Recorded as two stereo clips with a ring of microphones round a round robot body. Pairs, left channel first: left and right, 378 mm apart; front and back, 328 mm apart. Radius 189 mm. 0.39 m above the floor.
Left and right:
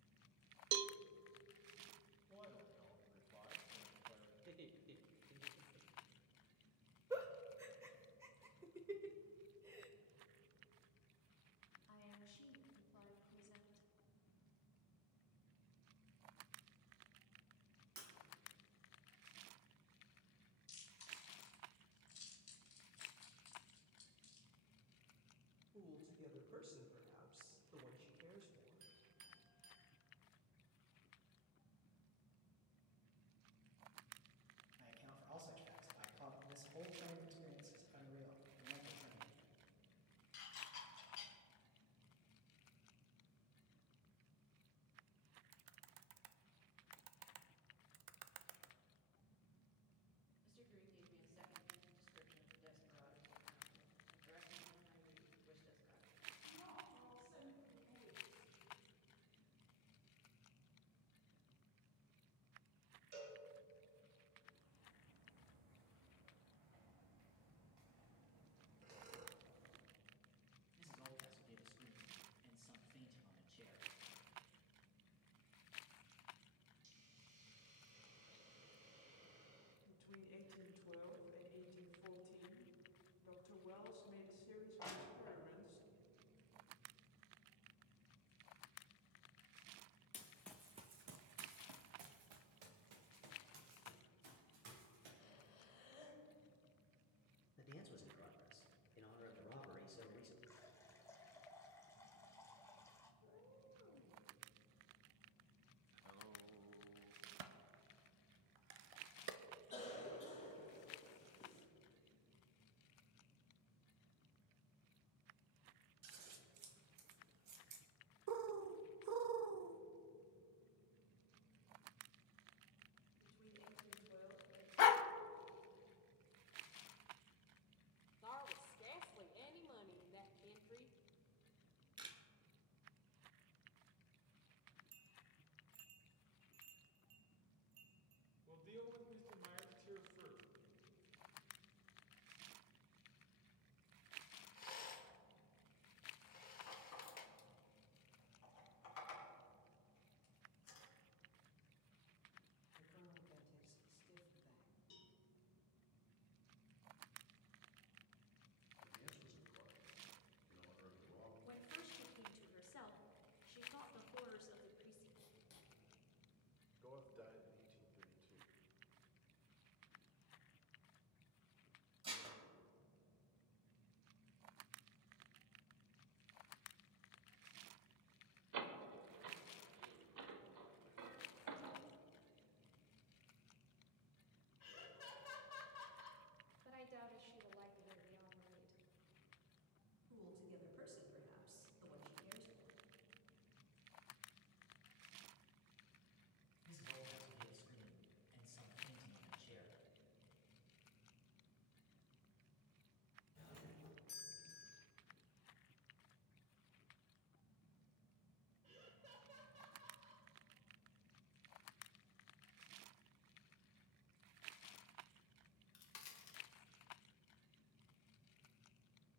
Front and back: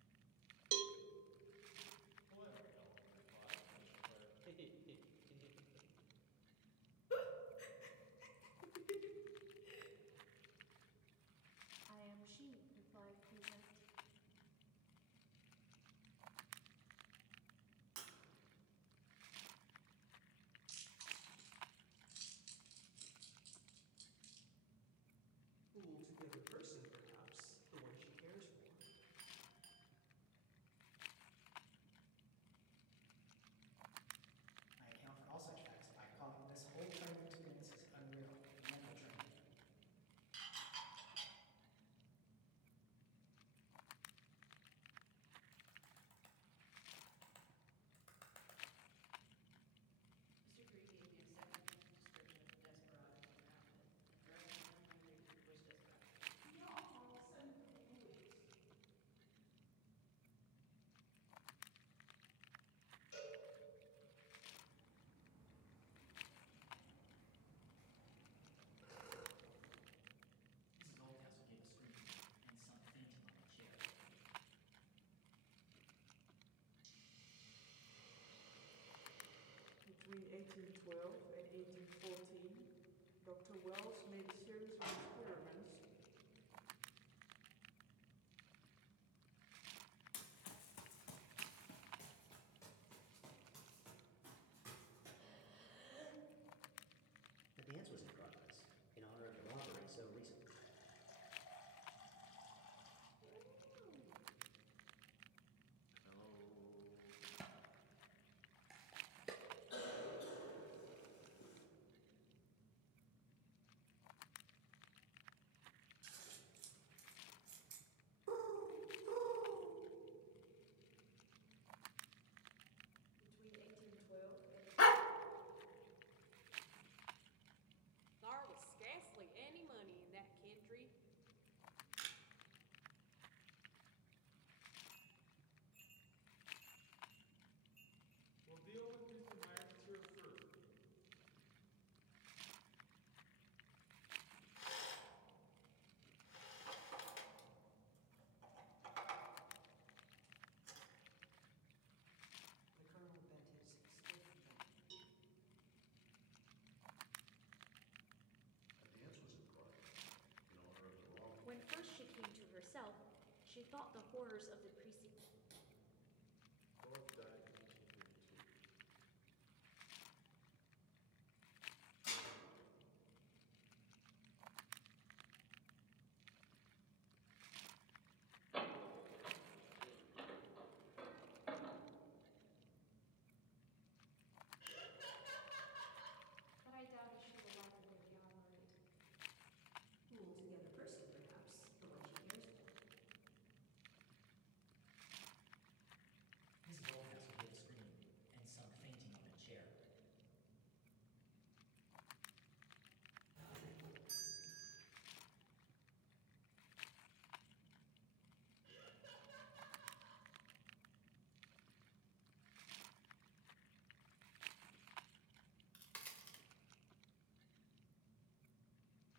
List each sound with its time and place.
0.7 s a cowbell: 140° right, 0.5 m
2.3 s a man speaking: 5° right, 3 m
4.3 s laughter: 130° right, 1.1 m
7.1 s a giggle: 10° right, 1.1 m
11.9 s a woman speaking: 95° left, 3.5 m
18.0 s breaking glass: 155° right, 2 m
20.7 s chewing: 160° left, 2.5 m
25.7 s a woman speaking: 165° right, 1.3 m
28.8 s a clink: 145° right, 3 m
34.8 s a man speaking: 20° right, 2.5 m
40.3 s dishes clattering: 135° left, 3 m
45.5 s typing on a keyboard: 75° right, 0.5 m
50.4 s a woman speaking: straight behind, 5.5 m
56.4 s a woman speaking: 65° right, 4 m
63.1 s a cowbell: 45° right, 5 m
64.5 s footsteps: 125° right, 1.8 m; by 69.8 s 55° right, 5.5 m
68.8 s breathing: 75° right, 0.8 m
70.8 s a man speaking: straight ahead, 3 m
76.8 s a hiss: 160° right, 2.0 m
79.8 s a woman speaking: 100° left, 3.5 m
84.8 s crushing: 10° left, 2.5 m
90.1 s running footsteps: 15° left, 1.4 m; by 95.1 s 100° right, 5 m
95.2 s breathing: 90° left, 4 m
97.6 s a man speaking: 45° left, 1.3 m
100.5 s a running tap: 10° left, 0.8 m
103.2 s a cat meowing: 120° left, 1.8 m
105.9 s singing: 45° right, 0.6 m
107.2 s a crack: 90° right, 0.9 m
109.7 s a cough: 20° left, 2.5 m
116.0 s scissors: 130° right, 1.8 m
118.3 s a bird: 130° right, 0.7 m
123.2 s a woman speaking: 50° left, 3 m
124.8 s a dog barking: 50° left, 0.7 m
128.2 s a woman speaking: 155° left, 0.8 m
132.0 s a camera shutter: 170° right, 0.9 m
134.9 s a bell: 90° right, 1.3 m
138.5 s a man speaking: 35° right, 1.7 m
144.6 s a rattle: 30° left, 0.8 m
146.7 s a running tap: 125° left, 3 m
152.8 s a man speaking: 160° left, 3.5 m
154.9 s a cowbell: 140° left, 1.7 m
158.8 s a man speaking: 35° left, 2.5 m
161.4 s a woman speaking: 95° left, 1.0 m
165.2 s writing: 125° left, 2.5 m
166.8 s a man speaking: 5° right, 1.3 m
172.0 s dishes clattering: 15° right, 1.5 m
178.5 s a door slam: 90° right, 1.0 m
184.6 s laughter: 60° left, 3 m
186.7 s a woman speaking: 30° right, 1.3 m
190.1 s a woman speaking: 120° right, 4 m
196.7 s a man speaking: 55° left, 3 m
203.3 s a doorbell: 150° left, 3.5 m
208.6 s laughter: 150° right, 0.9 m
215.4 s a crack: 80° left, 1.7 m